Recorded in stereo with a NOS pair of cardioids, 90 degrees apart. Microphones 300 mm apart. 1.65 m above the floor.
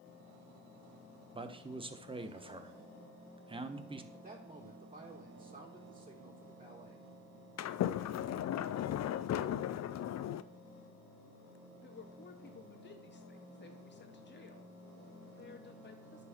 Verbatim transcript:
But he was afraid of her. And be- At that moment, the violin sounded the signal for the ballet. There were poor people who did these things. They would be sent to jail. They are done by the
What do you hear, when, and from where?
1.3 s a man speaking: 15° right, 1.7 m
4.1 s a man speaking: 25° right, 4 m
7.6 s a sliding door: 65° left, 0.7 m
11.8 s a woman speaking: 35° left, 2.5 m